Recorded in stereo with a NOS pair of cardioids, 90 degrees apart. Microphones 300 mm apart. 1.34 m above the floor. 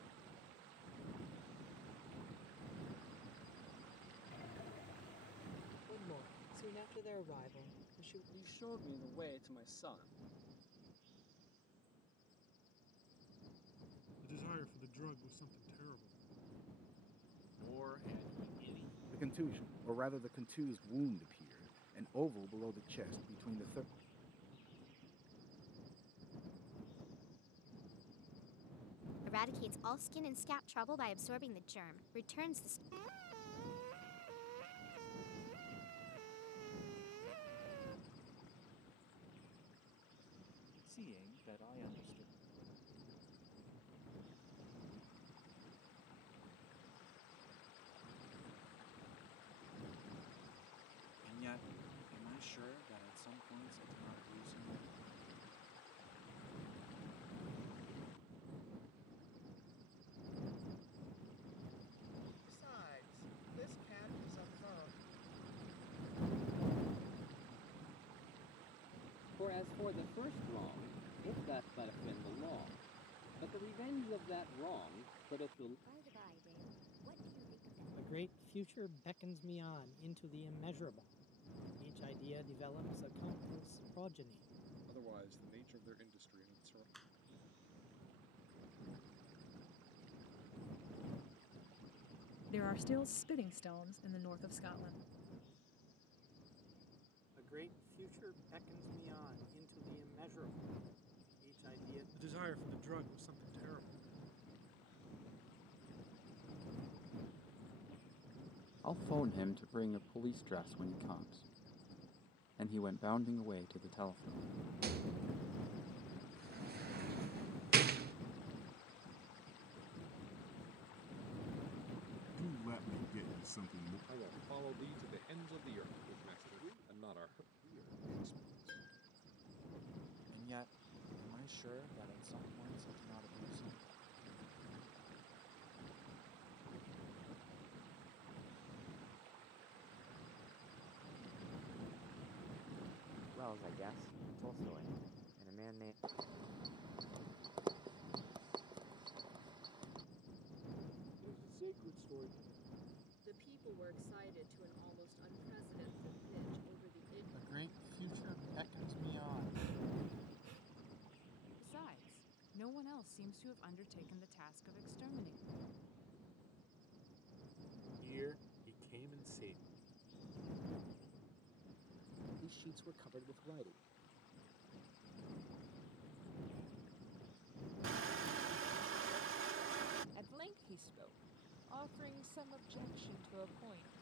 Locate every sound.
4.3 s breathing: 35° left
5.9 s a woman speaking: 25° left
8.3 s a man speaking: 10° left
14.2 s a man speaking: 25° left
17.5 s a man speaking: 60° left
19.1 s a man speaking: 5° right
29.3 s a woman speaking: 60° left
32.9 s a squeak: 60° right
40.9 s a man speaking: 25° left
51.2 s a man speaking: 65° left
62.5 s a woman speaking: 40° left
69.4 s a man speaking: 25° left
75.9 s a woman speaking: 30° right
78.0 s a man speaking: 20° left
84.9 s a man speaking: 40° right
86.9 s a clap: straight ahead
92.5 s a woman speaking: 55° left
97.3 s a man speaking: 10° right
102.1 s a man speaking: 45° right
108.8 s a man speaking: 15° left
114.8 s a rattle: 35° right
122.4 s a man speaking: 10° left
124.1 s a man speaking: 40° right
126.4 s a man speaking: 35° right
128.7 s a piano: 40° left
130.3 s a man speaking: 15° right
143.3 s a man speaking: 10° right
146.0 s keys jangling: 15° right
151.2 s a man speaking: 20° right
153.2 s a woman speaking: 40° right
157.3 s a man speaking: 15° right
159.6 s breathing: 55° right
161.6 s a woman speaking: 60° left
168.0 s a man speaking: 10° right
172.4 s a man speaking: 15° right
177.8 s crushing: 45° right
180.2 s a woman speaking: 15° right